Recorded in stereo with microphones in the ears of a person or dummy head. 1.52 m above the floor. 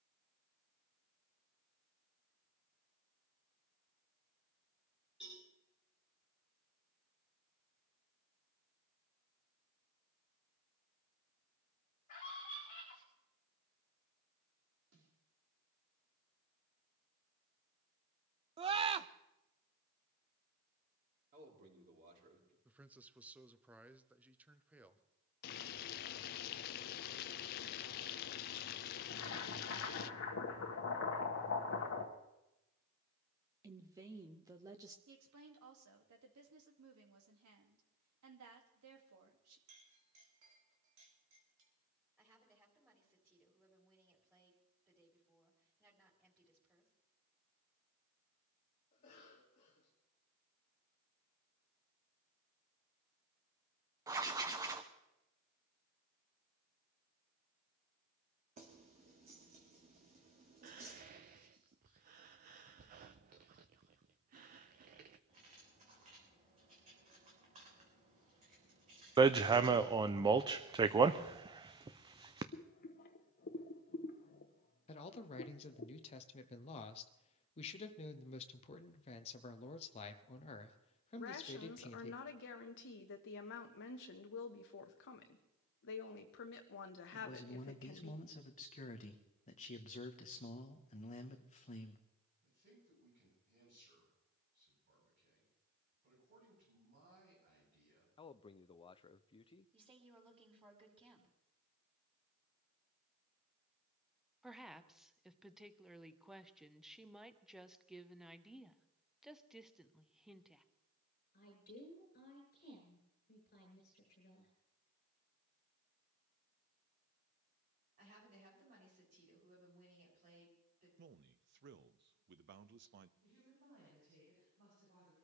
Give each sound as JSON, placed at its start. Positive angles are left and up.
{"t": 5.2, "sound": "a cowbell", "side_deg": -5, "distance_m": 8.5}
{"t": 12.1, "sound": "a scream", "side_deg": 40, "distance_m": 5.0}
{"t": 14.9, "sound": "a snare drum", "side_deg": -70, "distance_m": 5.0}
{"t": 18.6, "sound": "a scream", "side_deg": -25, "distance_m": 0.6}
{"t": 21.3, "sound": "a man speaking", "side_deg": -50, "distance_m": 3.5}
{"t": 22.6, "sound": "a man speaking", "side_deg": -10, "distance_m": 0.7}
{"t": 25.4, "sound": "boiling", "side_deg": 55, "distance_m": 0.6}
{"t": 29.1, "sound": "boiling", "side_deg": 65, "distance_m": 1.7}
{"t": 33.6, "sound": "a woman speaking", "side_deg": -20, "distance_m": 0.7}
{"t": 35.1, "sound": "a woman speaking", "side_deg": -80, "distance_m": 2.0}
{"t": 39.7, "sound": "a clink", "side_deg": -70, "distance_m": 3.0}
{"t": 42.2, "sound": "a woman speaking", "side_deg": -10, "distance_m": 3.5}
{"t": 48.9, "sound": "a cough", "side_deg": 40, "distance_m": 2.0}
{"t": 54.1, "sound": "writing", "side_deg": -15, "distance_m": 0.8}
{"t": 58.6, "sound": "keys jangling", "side_deg": -35, "distance_m": 2.0}
{"t": 60.6, "sound": "whispering", "side_deg": -40, "distance_m": 0.8}
{"t": 65.3, "sound": "cutlery clinking", "side_deg": -35, "distance_m": 3.5}
{"t": 69.2, "sound": "hammering", "side_deg": -20, "distance_m": 0.5}
{"t": 72.5, "sound": "boiling", "side_deg": 45, "distance_m": 1.0}
{"t": 74.9, "sound": "a man speaking", "side_deg": 30, "distance_m": 0.6}
{"t": 81.2, "sound": "a woman speaking", "side_deg": 60, "distance_m": 1.3}
{"t": 87.1, "sound": "a man speaking", "side_deg": 35, "distance_m": 1.1}
{"t": 92.4, "sound": "a man speaking", "side_deg": -50, "distance_m": 9.5}
{"t": 98.2, "sound": "a man speaking", "side_deg": 25, "distance_m": 0.5}
{"t": 99.7, "sound": "a woman speaking", "side_deg": -30, "distance_m": 4.5}
{"t": 104.4, "sound": "a woman speaking", "side_deg": -5, "distance_m": 1.0}
{"t": 111.3, "sound": "a woman speaking", "side_deg": 45, "distance_m": 8.0}
{"t": 118.0, "sound": "a woman speaking", "side_deg": -45, "distance_m": 7.5}
{"t": 121.0, "sound": "a man speaking", "side_deg": -50, "distance_m": 0.6}
{"t": 123.2, "sound": "a woman speaking", "side_deg": -65, "distance_m": 8.5}